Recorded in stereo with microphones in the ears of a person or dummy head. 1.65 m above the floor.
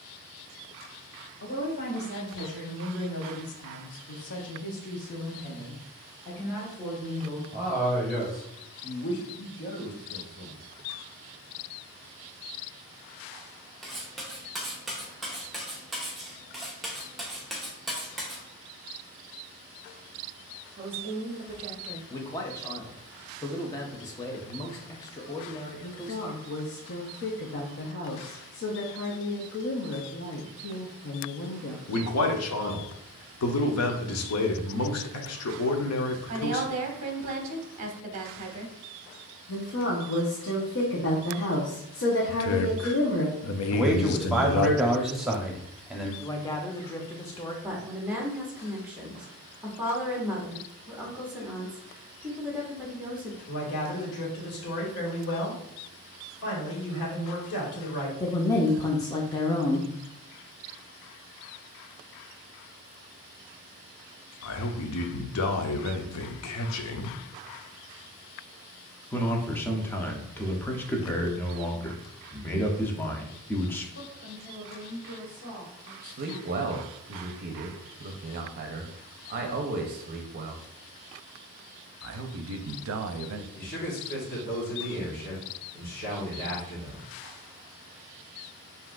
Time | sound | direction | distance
1.4 | a woman speaking | 45° left (ahead or behind) | 1.9 m
7.5 | a man speaking | 10° right (ahead or behind) | 0.8 m
8.8 | a man speaking | 55° left (ahead or behind) | 1.2 m
13.8 | cutlery clinking | centre (ahead or behind) | 0.7 m
20.8 | a woman speaking | 30° right (ahead or behind) | 1.0 m
22.1 | a man speaking | 20° left (ahead or behind) | 0.6 m
25.8 | a woman speaking | 60° left (ahead or behind) | 0.7 m
31.9 | a man speaking | 80° left | 0.8 m
36.3 | a woman speaking | 40° right (ahead or behind) | 1.0 m
39.5 | a woman speaking | 70° left (ahead or behind) | 1.0 m
42.3 | a man speaking | 80° left | 0.5 m
43.7 | a man speaking | 5° right (ahead or behind) | 0.7 m
46.2 | a man speaking | 15° left (ahead or behind) | 0.6 m
47.6 | a woman speaking | 10° right (ahead or behind) | 1.2 m
53.5 | a man speaking | 60° left (ahead or behind) | 1.7 m
58.2 | a woman speaking | 15° left (ahead or behind) | 0.5 m
64.4 | a man speaking | 80° left | 0.7 m
69.1 | a man speaking | 10° left (ahead or behind) | 0.6 m
74.0 | a woman speaking | 55° left (ahead or behind) | 2.5 m
76.0 | a man speaking | 45° right (ahead or behind) | 0.6 m
82.0 | a man speaking | 75° right (ahead or behind) | 0.5 m
83.5 | a man speaking | 50° left (ahead or behind) | 1.5 m